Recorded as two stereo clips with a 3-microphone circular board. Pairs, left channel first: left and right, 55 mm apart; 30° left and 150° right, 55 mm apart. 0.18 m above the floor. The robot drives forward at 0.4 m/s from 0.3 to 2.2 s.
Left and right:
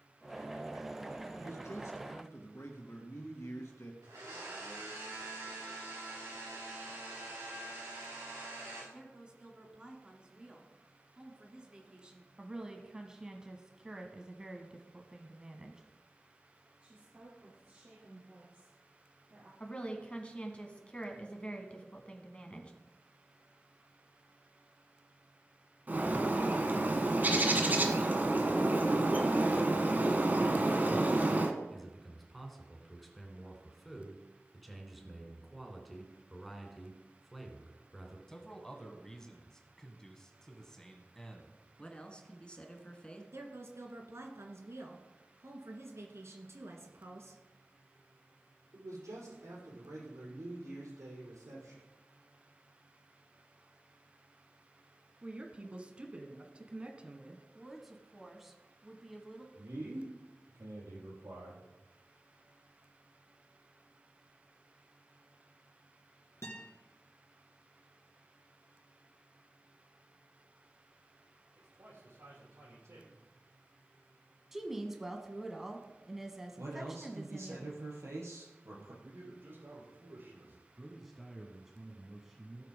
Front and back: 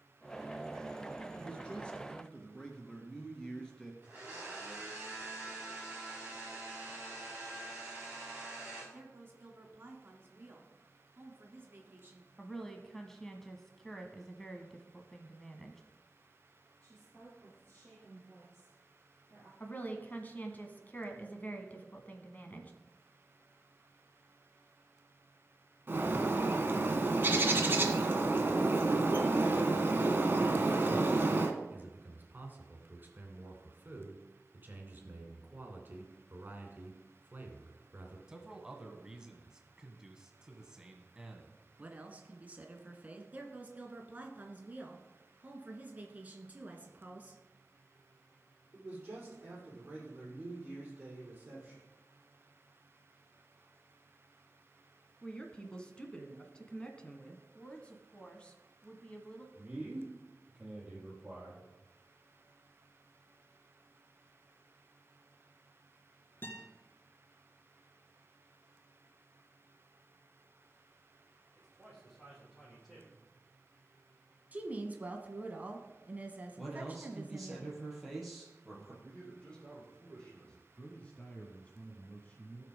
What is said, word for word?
just after the regular New Year's Day. There goes Gilbert Blythe on his wheel, home for his vacation. A really conscientious curate is a very difficult thing to manage. She spoke with shaken voice. A really conscientious curate is a very difficult thing to manage. As it becomes possible to expend more for food, the change is made in quality, variety, flavor, rather. Several other reasons conduce to the same end. What else can be said of her faith? There goes Gilbert Blythe on his wheel. Home for his vacation too, I suppose. It was just after the regular New Year's Day reception. Were your people stupid enough to connect him with? Words, of course, would be of little... Me? Kennedy replied. It's twice the size of a tiny tick. She means well through it all, and is as what affectionate as any. What else can be said of her face? Or we did it just out of foolishness. Rhoda's diary is one of the most unique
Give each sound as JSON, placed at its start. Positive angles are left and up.
{"t": 1.3, "sound": "a man speaking", "azimuth_deg": 95, "distance_m": 3.0}
{"t": 4.0, "sound": "a blender", "azimuth_deg": -90, "distance_m": 5.5}
{"t": 8.9, "sound": "a woman speaking", "azimuth_deg": -155, "distance_m": 1.9}
{"t": 12.4, "sound": "a woman speaking", "azimuth_deg": -40, "distance_m": 1.0}
{"t": 16.8, "sound": "a woman speaking", "azimuth_deg": -45, "distance_m": 4.5}
{"t": 19.6, "sound": "a woman speaking", "azimuth_deg": 40, "distance_m": 1.5}
{"t": 25.9, "sound": "a bird", "azimuth_deg": -125, "distance_m": 1.3}
{"t": 31.7, "sound": "a man speaking", "azimuth_deg": 180, "distance_m": 2.0}
{"t": 38.3, "sound": "a man speaking", "azimuth_deg": 150, "distance_m": 1.5}
{"t": 41.8, "sound": "a man speaking", "azimuth_deg": 155, "distance_m": 1.6}
{"t": 43.3, "sound": "a woman speaking", "azimuth_deg": -95, "distance_m": 2.0}
{"t": 48.7, "sound": "a man speaking", "azimuth_deg": -85, "distance_m": 5.0}
{"t": 55.2, "sound": "a woman speaking", "azimuth_deg": -35, "distance_m": 1.4}
{"t": 57.5, "sound": "a woman speaking", "azimuth_deg": -5, "distance_m": 1.4}
{"t": 59.5, "sound": "a man speaking", "azimuth_deg": -80, "distance_m": 5.5}
{"t": 66.4, "sound": "a guitar", "azimuth_deg": 70, "distance_m": 3.0}
{"t": 71.5, "sound": "a man speaking", "azimuth_deg": -60, "distance_m": 6.5}
{"t": 74.5, "sound": "a woman speaking", "azimuth_deg": -170, "distance_m": 1.5}
{"t": 76.6, "sound": "a man speaking", "azimuth_deg": -65, "distance_m": 4.0}
{"t": 79.0, "sound": "a man speaking", "azimuth_deg": -45, "distance_m": 6.5}
{"t": 80.8, "sound": "a man speaking", "azimuth_deg": -5, "distance_m": 1.3}